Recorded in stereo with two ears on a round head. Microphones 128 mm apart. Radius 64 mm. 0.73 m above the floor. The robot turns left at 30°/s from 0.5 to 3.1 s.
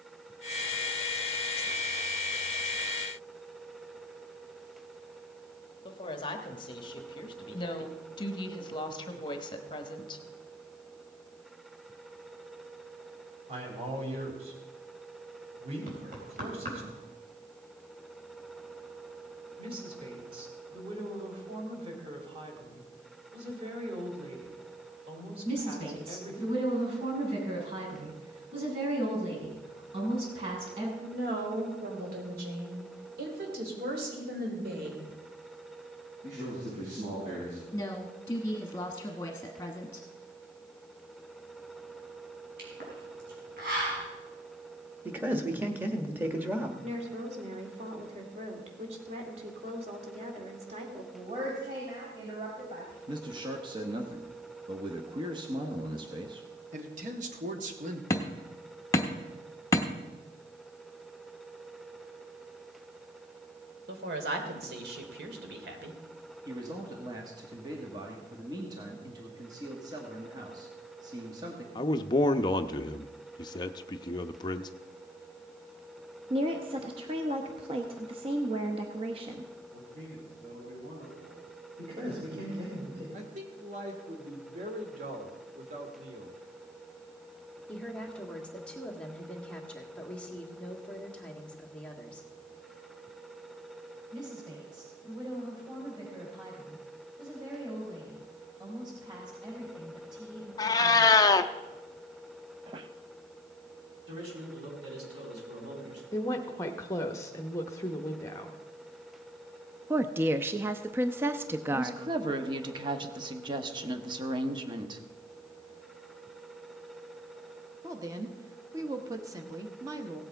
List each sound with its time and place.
5.8 s a woman speaking: 35° left (ahead or behind), 1.1 m
7.5 s a woman speaking: 35° left (ahead or behind), 1.2 m
13.5 s a man speaking: 45° right (ahead or behind), 3 m
15.9 s knocking: 65° right (ahead or behind), 4.5 m
19.6 s a woman speaking: 40° right (ahead or behind), 3 m
25.4 s a woman speaking: 45° right (ahead or behind), 5.5 m
31.0 s a woman speaking: 70° right (ahead or behind), 3.5 m
36.2 s a man speaking: 65° right (ahead or behind), 6.5 m
37.7 s a woman speaking: 20° left (ahead or behind), 1.1 m
42.6 s a pop: 75° right (ahead or behind), 5 m
45.0 s a man speaking: 15° right (ahead or behind), 1.3 m
46.8 s a woman speaking: 50° right (ahead or behind), 2 m
51.1 s a woman speaking: 35° right (ahead or behind), 4 m
53.1 s a man speaking: 30° right (ahead or behind), 1.0 m
56.7 s a man speaking: 55° right (ahead or behind), 1.6 m
58.1 s hammering: 25° left (ahead or behind), 0.9 m
63.9 s a woman speaking: 80° right, 2 m
66.5 s a man speaking: 25° right (ahead or behind), 1.6 m
71.8 s a man speaking: 30° left (ahead or behind), 0.5 m
76.3 s a woman speaking: 40° right (ahead or behind), 0.9 m
79.7 s a man speaking: 55° right (ahead or behind), 5 m
81.8 s a man speaking: 45° right (ahead or behind), 3 m
83.1 s a man speaking: 55° right (ahead or behind), 1.9 m
87.7 s a woman speaking: 10° left (ahead or behind), 1.7 m
94.1 s a woman speaking: 35° right (ahead or behind), 5 m
100.6 s a cat meowing: 25° left (ahead or behind), 0.5 m
102.7 s a squeak: 35° right (ahead or behind), 0.8 m
104.1 s a man speaking: 50° right (ahead or behind), 4.5 m
106.1 s a woman speaking: 20° left (ahead or behind), 0.9 m
109.9 s a woman speaking: 15° right (ahead or behind), 0.5 m
111.7 s a woman speaking: 30° right (ahead or behind), 1.0 m
117.8 s a woman speaking: 25° right (ahead or behind), 1.1 m